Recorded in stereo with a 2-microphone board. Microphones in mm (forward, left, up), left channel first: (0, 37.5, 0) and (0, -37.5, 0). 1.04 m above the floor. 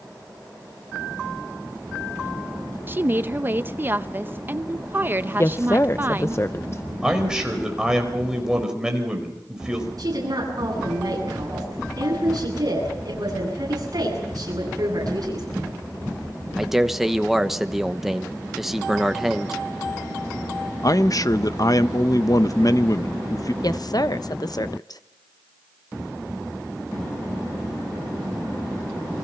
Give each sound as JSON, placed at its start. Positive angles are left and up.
{"t": 2.9, "sound": "a woman speaking", "side_deg": -25, "distance_m": 0.9}
{"t": 5.4, "sound": "a woman speaking", "side_deg": 35, "distance_m": 0.6}
{"t": 7.0, "sound": "a man speaking", "side_deg": -10, "distance_m": 4.5}
{"t": 10.0, "sound": "a woman speaking", "side_deg": -50, "distance_m": 8.5}
{"t": 16.6, "sound": "a man speaking", "side_deg": -5, "distance_m": 1.1}
{"t": 20.8, "sound": "a man speaking", "side_deg": 50, "distance_m": 0.6}
{"t": 23.6, "sound": "a woman speaking", "side_deg": 60, "distance_m": 0.9}